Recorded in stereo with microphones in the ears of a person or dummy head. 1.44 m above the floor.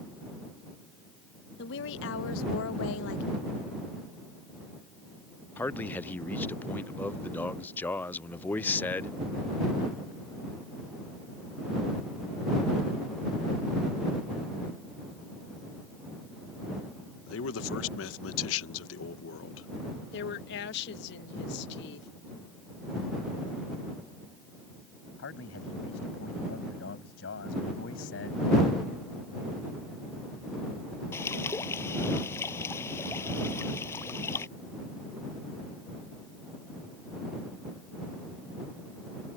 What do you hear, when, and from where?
1.6 s a woman speaking: 65° left (ahead or behind); by 3.2 s 60° left (ahead or behind)
5.6 s a man speaking: 15° left (ahead or behind)
17.3 s a man speaking: 80° left
20.1 s a woman speaking: 65° left (ahead or behind)
25.2 s a man speaking: 75° left (ahead or behind)
31.1 s a bird: 15° left (ahead or behind)